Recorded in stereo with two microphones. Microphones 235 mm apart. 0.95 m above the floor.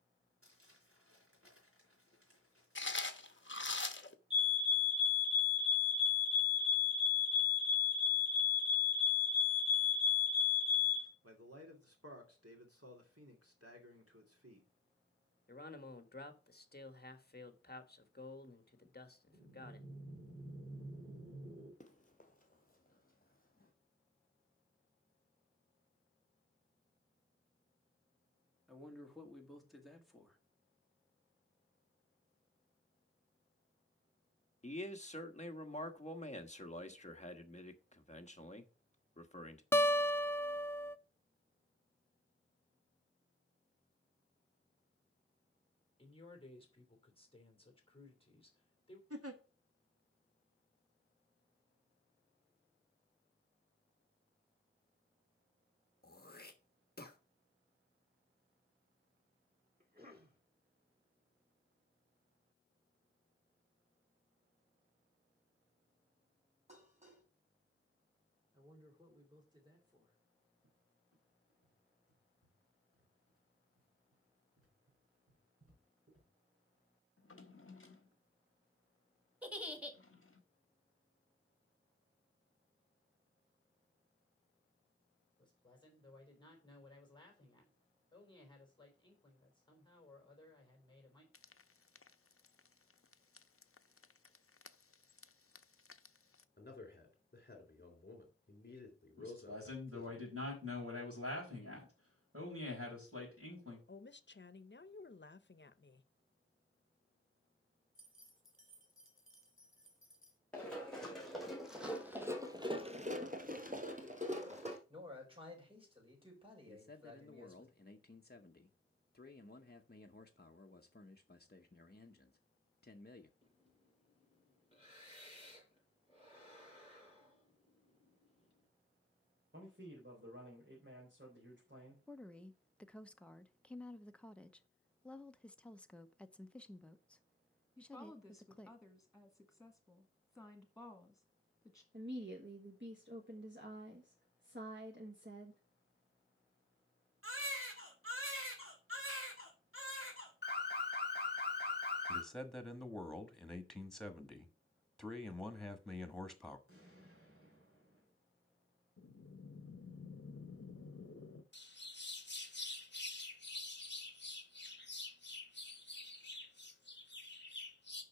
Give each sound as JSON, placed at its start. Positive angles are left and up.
{"t": 0.4, "sound": "crumpling", "side_deg": -70, "distance_m": 4.0}
{"t": 2.8, "sound": "chewing", "side_deg": 55, "distance_m": 1.0}
{"t": 4.3, "sound": "a fire alarm", "side_deg": -60, "distance_m": 3.0}
{"t": 11.2, "sound": "a man speaking", "side_deg": -80, "distance_m": 2.5}
{"t": 15.5, "sound": "a man speaking", "side_deg": 40, "distance_m": 1.4}
{"t": 19.3, "sound": "breathing", "side_deg": -30, "distance_m": 3.5}
{"t": 21.8, "sound": "running footsteps", "side_deg": 30, "distance_m": 1.4}
{"t": 28.7, "sound": "a man speaking", "side_deg": 0, "distance_m": 2.0}
{"t": 34.6, "sound": "a man speaking", "side_deg": 30, "distance_m": 1.2}
{"t": 39.7, "sound": "a guitar", "side_deg": 10, "distance_m": 0.5}
{"t": 46.0, "sound": "a man speaking", "side_deg": 25, "distance_m": 2.5}
{"t": 49.1, "sound": "a giggle", "side_deg": -75, "distance_m": 1.3}
{"t": 56.0, "sound": "throat clearing", "side_deg": 40, "distance_m": 1.3}
{"t": 59.8, "sound": "a cough", "side_deg": -40, "distance_m": 2.5}
{"t": 66.7, "sound": "dishes clattering", "side_deg": -30, "distance_m": 4.5}
{"t": 68.5, "sound": "a man speaking", "side_deg": -20, "distance_m": 2.5}
{"t": 70.6, "sound": "a cupboard door", "side_deg": -80, "distance_m": 4.0}
{"t": 77.2, "sound": "a drawer", "side_deg": 60, "distance_m": 1.2}
{"t": 79.4, "sound": "a giggle", "side_deg": -5, "distance_m": 1.5}
{"t": 85.4, "sound": "a man speaking", "side_deg": 20, "distance_m": 4.0}
{"t": 91.3, "sound": "frying", "side_deg": 70, "distance_m": 0.5}
{"t": 96.6, "sound": "a man speaking", "side_deg": 40, "distance_m": 3.5}
{"t": 99.2, "sound": "a man speaking", "side_deg": -75, "distance_m": 4.0}
{"t": 103.9, "sound": "a woman speaking", "side_deg": 50, "distance_m": 0.7}
{"t": 108.0, "sound": "keys jangling", "side_deg": 55, "distance_m": 1.8}
{"t": 110.5, "sound": "running footsteps", "side_deg": 5, "distance_m": 3.5}
{"t": 114.9, "sound": "a man speaking", "side_deg": -25, "distance_m": 5.0}
{"t": 116.7, "sound": "a man speaking", "side_deg": 45, "distance_m": 0.8}
{"t": 123.4, "sound": "breathing", "side_deg": -25, "distance_m": 5.0}
{"t": 129.5, "sound": "a man speaking", "side_deg": -50, "distance_m": 3.5}
{"t": 132.1, "sound": "a woman speaking", "side_deg": 5, "distance_m": 0.7}
{"t": 137.8, "sound": "a woman speaking", "side_deg": 0, "distance_m": 1.5}
{"t": 141.9, "sound": "a woman speaking", "side_deg": -50, "distance_m": 1.4}
{"t": 147.2, "sound": "a baby crying", "side_deg": -65, "distance_m": 2.5}
{"t": 150.4, "sound": "an alarm", "side_deg": 45, "distance_m": 1.4}
{"t": 152.1, "sound": "a man speaking", "side_deg": 0, "distance_m": 1.2}
{"t": 156.7, "sound": "an explosion", "side_deg": -70, "distance_m": 3.5}
{"t": 159.0, "sound": "breathing", "side_deg": 85, "distance_m": 0.7}
{"t": 161.5, "sound": "a bird", "side_deg": 50, "distance_m": 1.2}